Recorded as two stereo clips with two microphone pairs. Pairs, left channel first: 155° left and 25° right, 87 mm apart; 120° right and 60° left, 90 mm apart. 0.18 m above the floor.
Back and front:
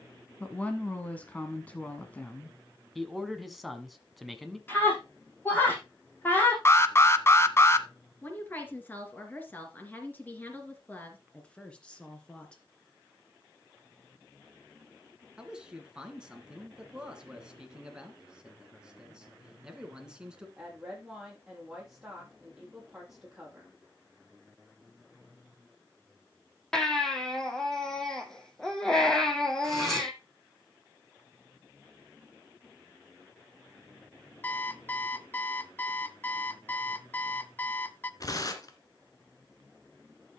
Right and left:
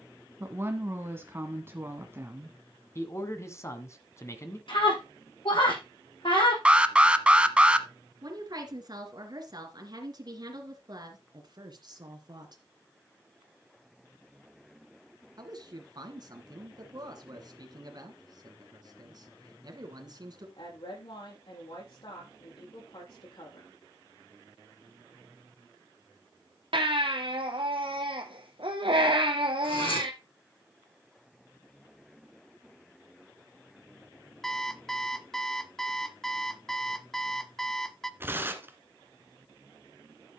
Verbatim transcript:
But one rule is common to all of them. He ordered his sons to make a new... One who prides himself or herself on having to be handled with gloves. At first, Saul thought, how does she find something that Ross was speaking about? Said the hostess. Everyone seems to add red wine and white stock in equal parts to cover.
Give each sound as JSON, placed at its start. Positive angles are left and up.
{"t": 0.4, "sound": "a woman speaking", "azimuth_deg": 95, "distance_m": 1.2}
{"t": 3.0, "sound": "a man speaking", "azimuth_deg": -110, "distance_m": 1.5}
{"t": 4.7, "sound": "a scream", "azimuth_deg": -135, "distance_m": 8.0}
{"t": 6.7, "sound": "an alarm", "azimuth_deg": 125, "distance_m": 0.8}
{"t": 8.2, "sound": "a woman speaking", "azimuth_deg": 90, "distance_m": 3.0}
{"t": 11.3, "sound": "a woman speaking", "azimuth_deg": 80, "distance_m": 2.5}
{"t": 15.4, "sound": "a man speaking", "azimuth_deg": 50, "distance_m": 2.5}
{"t": 20.6, "sound": "a woman speaking", "azimuth_deg": -105, "distance_m": 7.5}
{"t": 26.7, "sound": "a baby crying", "azimuth_deg": 70, "distance_m": 1.9}
{"t": 29.6, "sound": "cutlery clinking", "azimuth_deg": -115, "distance_m": 6.0}
{"t": 34.4, "sound": "an alarm clock", "azimuth_deg": 165, "distance_m": 0.7}
{"t": 38.2, "sound": "tearing paper", "azimuth_deg": 120, "distance_m": 1.5}